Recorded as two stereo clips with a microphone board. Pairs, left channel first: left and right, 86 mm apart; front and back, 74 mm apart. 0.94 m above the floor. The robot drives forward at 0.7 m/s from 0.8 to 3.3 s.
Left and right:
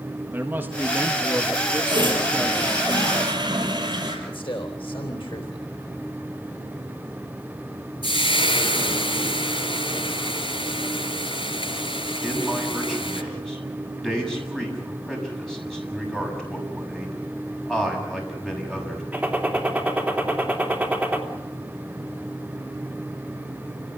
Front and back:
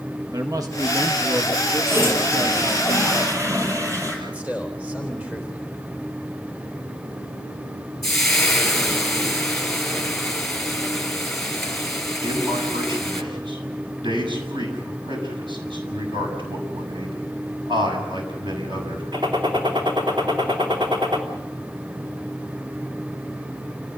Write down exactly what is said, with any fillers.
There must be eventually a difference. Still, some truth. In my perseverance, days free from prejudices in regard to what will be, I, like the many others,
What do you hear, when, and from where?
0.3 s a man speaking: 150° right, 1.4 m; by 2.8 s 165° right, 2.5 m
1.9 s a toilet flushing: 120° right, 5 m; by 4.2 s 130° right, 5.5 m
4.3 s a man speaking: 110° left, 3.5 m
8.0 s frying: 85° left, 4 m
12.2 s a man speaking: 175° left, 7 m
19.1 s a gunshot: 165° right, 3 m